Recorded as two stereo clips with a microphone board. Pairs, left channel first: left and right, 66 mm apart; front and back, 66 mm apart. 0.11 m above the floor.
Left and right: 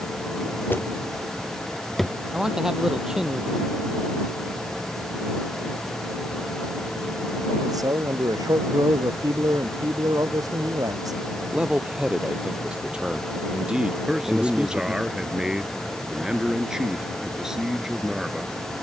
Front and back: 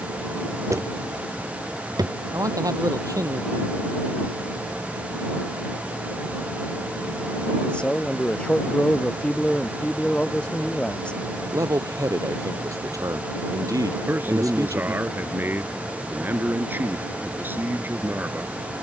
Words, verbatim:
I want to have a little chin with you. So I'm going to do a short grove of feebler and feebler overswinging rights. Level-headed, I think, is the term. Indeed, the Persons Khazar had made commander-in-chief at the siege of Narva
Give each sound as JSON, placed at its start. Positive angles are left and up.
{"t": 0.7, "sound": "footsteps", "azimuth_deg": 145}
{"t": 2.3, "sound": "a man speaking", "azimuth_deg": -170}
{"t": 7.6, "sound": "a man speaking", "azimuth_deg": -75}
{"t": 11.5, "sound": "a man speaking", "azimuth_deg": -165}
{"t": 13.9, "sound": "a man speaking", "azimuth_deg": -165}